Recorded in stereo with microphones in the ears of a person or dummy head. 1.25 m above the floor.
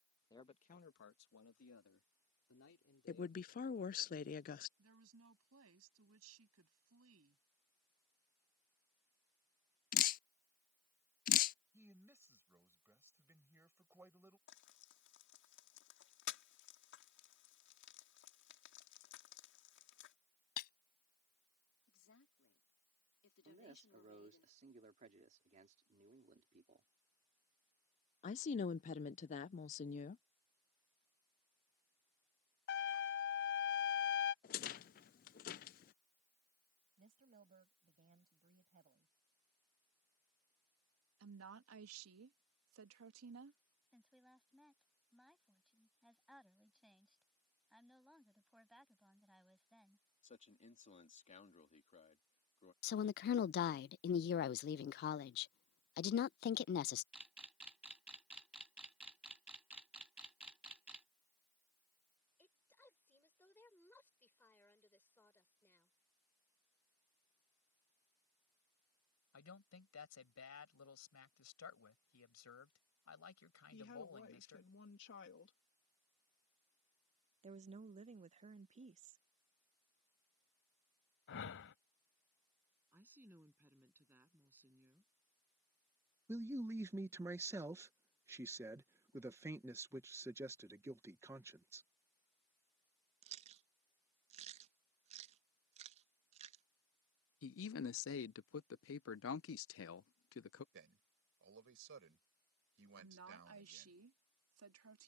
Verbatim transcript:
They are but counterparts one of the other. The night and day. It would be far worse, Lady Augusta. There was no place to which she could flee. He and Missus Rosebreast have been here for quite a little... Exactly. If the donation From this arose a singular prejudice against New England people. I see no impediment to that, Monseigneur. Mister Milburgh began to breathe heavily. Am not I she? Said Troutina. Since we last met, my fortune has utterly changed. I'm no longer the poor vagabond that I was then. Such an insolent scoundrel, he cried. Grow so when the colonel died, in the year I was leaving college, I did not think it necessary. It does seem as though there must be fire under this sawdust now. I don't think that's a bad little smack to start with, he observed. I like your kind he of bowling, mister. He had one child. There was no living with her in peace. I see no impediment to that, Monseigneur. Will you leave me to myself? She said, with a faintness which suggested a guilty conscience. He even essayed to put the paper donkey's tail to the cook. Then, all of a sudden, he went Not down I again. She, said Troutina.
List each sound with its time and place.
0.3 s a man speaking: 15° left (ahead or behind); by 3.9 s 70° left (ahead or behind)
3.1 s a woman speaking: 45° left (ahead or behind)
4.8 s a woman speaking: 75° right (ahead or behind)
9.9 s dripping: 40° left (ahead or behind)
11.7 s a man speaking: 15° right (ahead or behind)
14.5 s frying: 60° left (ahead or behind)
20.6 s breaking glass: 55° left (ahead or behind)
21.9 s a woman speaking: 75° left (ahead or behind)
23.4 s a man speaking: 35° right (ahead or behind)
28.2 s a woman speaking: 40° left (ahead or behind)
32.7 s a trumpet: 55° left (ahead or behind)
34.4 s a rattle: 45° left (ahead or behind)
37.0 s a woman speaking: 50° right (ahead or behind)
41.2 s a woman speaking: 75° right (ahead or behind)
43.9 s a woman speaking: 5° right (ahead or behind)
50.2 s a man speaking: 35° left (ahead or behind)
52.8 s a woman speaking: 60° left (ahead or behind)
57.1 s a camera shutter: 5° right (ahead or behind)
62.4 s a woman speaking: 15° left (ahead or behind)
69.3 s a man speaking: 85° left
73.7 s a woman speaking: 70° left (ahead or behind)
77.4 s a woman speaking: 40° right (ahead or behind)
81.3 s a whoosh: 70° left (ahead or behind)
82.9 s a woman speaking: 5° right (ahead or behind)
86.3 s a man speaking: 10° right (ahead or behind)
93.2 s chewing: 35° right (ahead or behind)
97.4 s a man speaking: 65° left (ahead or behind)
100.7 s a man speaking: 65° right (ahead or behind)
103.0 s a woman speaking: 80° right